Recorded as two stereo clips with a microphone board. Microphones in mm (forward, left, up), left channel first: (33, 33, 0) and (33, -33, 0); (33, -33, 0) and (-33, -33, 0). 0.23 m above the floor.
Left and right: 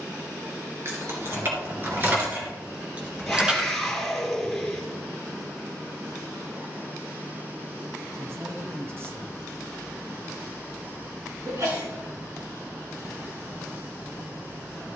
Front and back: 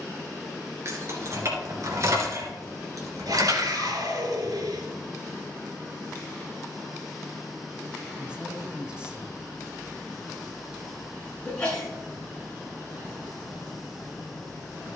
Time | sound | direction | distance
0.8 | keys jangling | 135° right | 3 m
3.3 | a scream | straight behind | 3 m
8.2 | a man speaking | 110° right | 1.3 m
11.4 | a sneeze | 70° right | 3 m